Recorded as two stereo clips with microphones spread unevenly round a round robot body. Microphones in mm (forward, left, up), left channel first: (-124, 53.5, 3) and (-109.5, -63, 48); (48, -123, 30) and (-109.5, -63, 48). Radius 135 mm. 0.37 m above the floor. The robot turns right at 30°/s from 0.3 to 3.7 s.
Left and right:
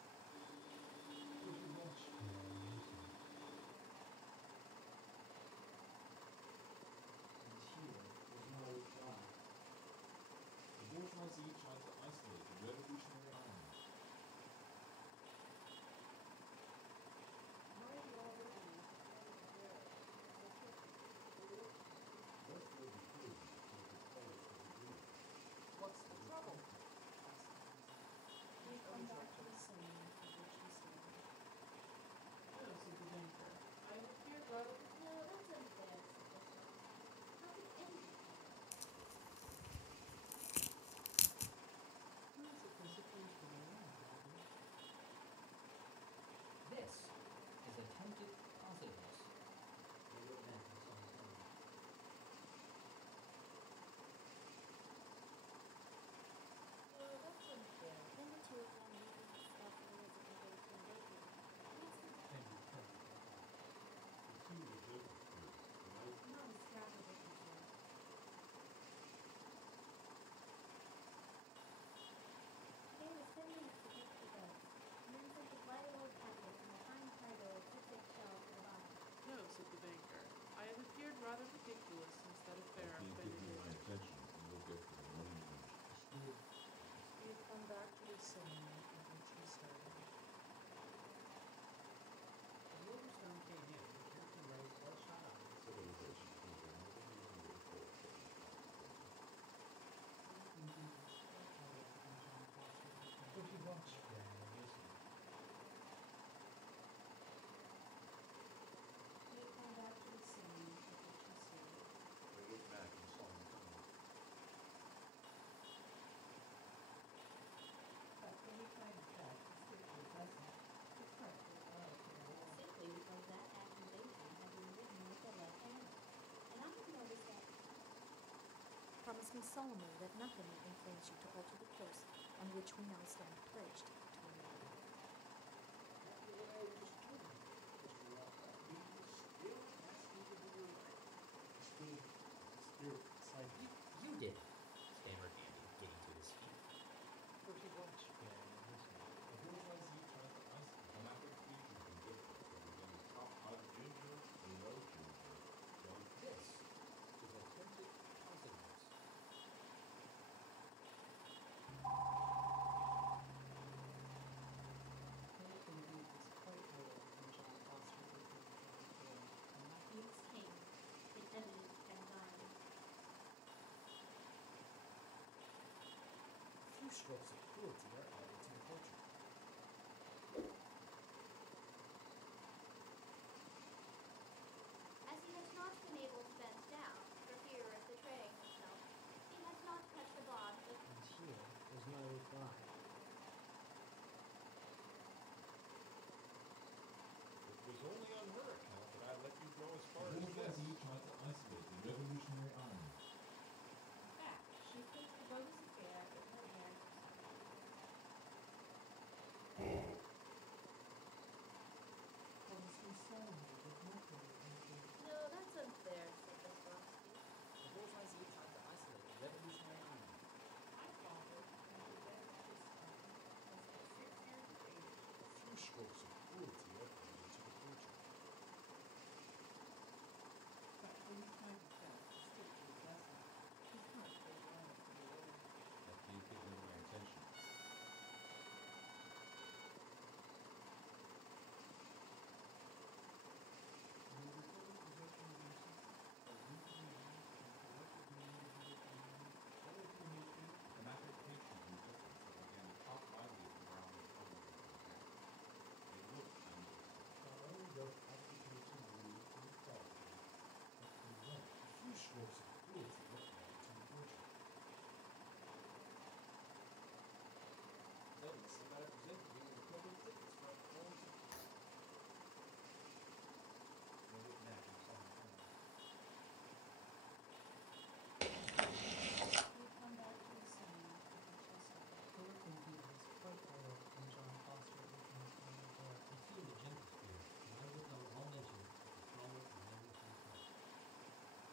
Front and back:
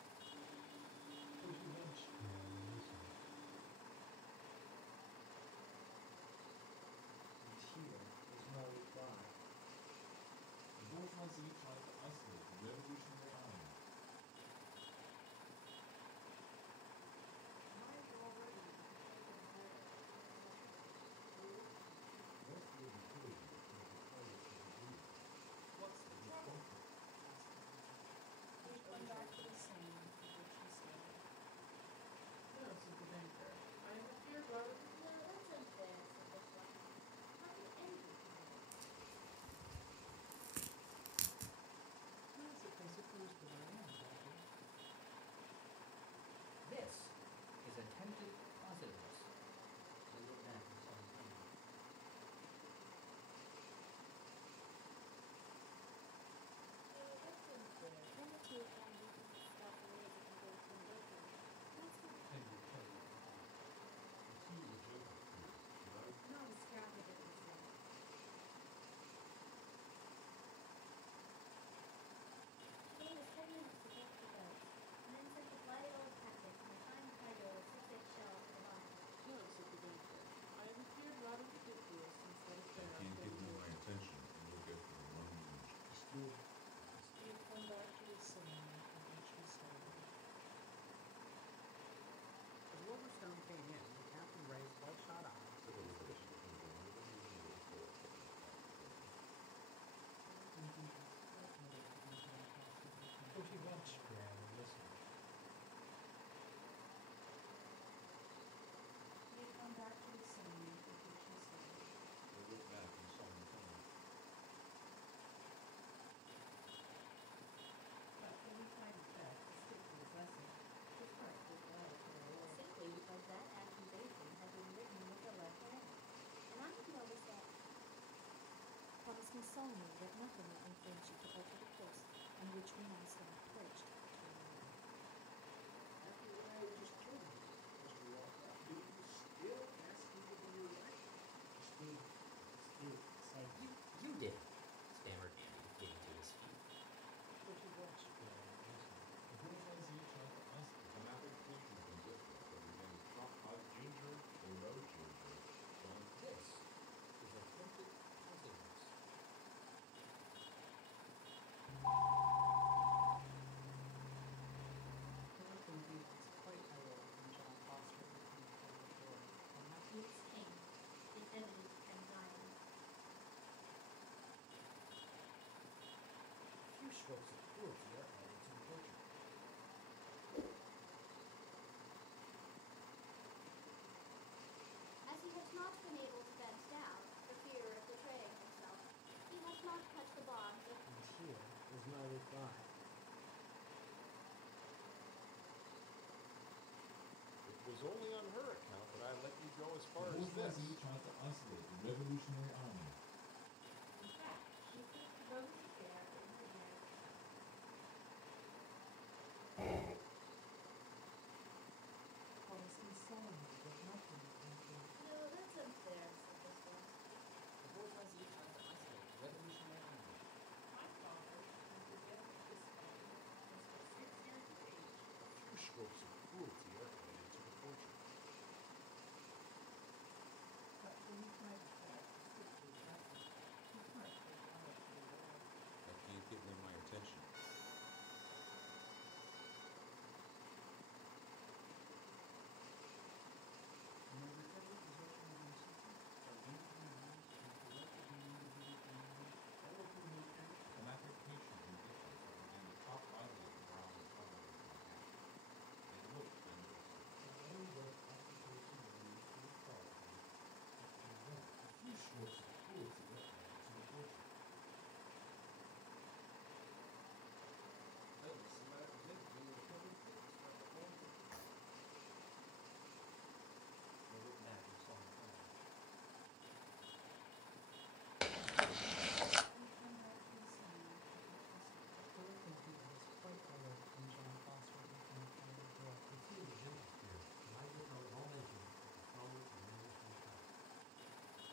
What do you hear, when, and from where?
1.4 s a man speaking: 35° right, 5.5 m; by 3.2 s 20° left, 5.5 m
7.4 s a man speaking: 65° right, 4 m
10.8 s a man speaking: 50° left, 2.5 m
17.7 s a woman speaking: 25° right, 4 m
22.4 s a man speaking: 45° left, 3 m
25.8 s a woman speaking: 160° right, 1.9 m
28.6 s a woman speaking: 125° right, 2.5 m
32.5 s a woman speaking: 40° left, 5 m
34.9 s a woman speaking: 30° left, 4.5 m
38.7 s tearing paper: 140° left, 0.7 m
42.4 s a woman speaking: 105° right, 2.5 m
46.6 s a man speaking: 120° right, 3 m
50.1 s a man speaking: 35° left, 5 m
56.8 s a woman speaking: 170° right, 1.9 m
58.2 s a woman speaking: 140° right, 1.0 m
62.3 s a man speaking: 25° left, 2.5 m
64.3 s a man speaking: 40° left, 5 m
66.2 s a woman speaking: 5° right, 2.5 m
72.9 s a woman speaking: 25° left, 1.7 m
79.2 s a woman speaking: 120° left, 0.9 m
82.8 s a man speaking: 15° right, 1.6 m
85.8 s a man speaking: 10° right, 3 m
87.2 s a woman speaking: 160° right, 1.7 m
92.7 s a man speaking: 80° right, 1.0 m
95.6 s a man speaking: 65° left, 1.1 m
100.2 s a woman speaking: 25° left, 5 m
103.3 s a man speaking: 30° right, 1.7 m
109.3 s a woman speaking: 70° left, 3 m
112.3 s a man speaking: 150° right, 2.5 m
118.2 s a woman speaking: 15° left, 1.9 m
122.5 s a woman speaking: 120° right, 2.5 m
129.0 s a woman speaking: 155° left, 0.9 m
136.0 s a man speaking: 60° right, 4.5 m
141.5 s a man speaking: 155° right, 2.5 m
143.6 s a man speaking: 145° right, 1.6 m
147.4 s a man speaking: 120° left, 1.1 m
149.3 s a man speaking: 40° left, 2.5 m
150.8 s a man speaking: 30° left, 5.5 m
153.7 s a man speaking: 35° right, 2.5 m
156.2 s a man speaking: 155° right, 1.5 m
161.7 s a phone ringing: 5° left, 0.6 m
165.4 s a woman speaking: 120° right, 3 m
169.9 s a woman speaking: 15° left, 4.5 m
176.6 s a man speaking: 75° left, 1.1 m
180.3 s a whoosh: 25° left, 4.5 m
185.1 s a woman speaking: 30° left, 1.1 m
190.9 s a man speaking: 130° right, 1.1 m
197.5 s a man speaking: 55° right, 1.1 m
200.0 s a man speaking: 45° right, 2.5 m
203.9 s a woman speaking: 90° left, 3 m
209.6 s breathing: 110° right, 1.4 m
212.5 s a woman speaking: 95° right, 3 m
215.0 s a woman speaking: straight behind, 1.3 m
217.6 s a man speaking: 95° left, 1.2 m
220.7 s a woman speaking: 45° right, 5 m
225.2 s a man speaking: 115° right, 1.3 m
230.8 s a woman speaking: 105° left, 3.5 m
235.9 s a man speaking: 30° right, 1.0 m
237.3 s a trumpet: 130° right, 1.9 m
244.1 s a man speaking: 25° right, 3.5 m
250.7 s a man speaking: 40° left, 2.5 m
257.2 s a man speaking: 95° left, 1.9 m
261.6 s a man speaking: 85° left, 2.5 m
268.2 s a man speaking: 90° left, 3 m
271.3 s writing: 80° left, 2.5 m
274.1 s a man speaking: 70° right, 3 m
278.2 s chewing: 115° right, 1.0 m
279.5 s a woman speaking: 130° left, 2 m
282.2 s a woman speaking: 140° right, 2 m
286.1 s a man speaking: 125° right, 4.5 m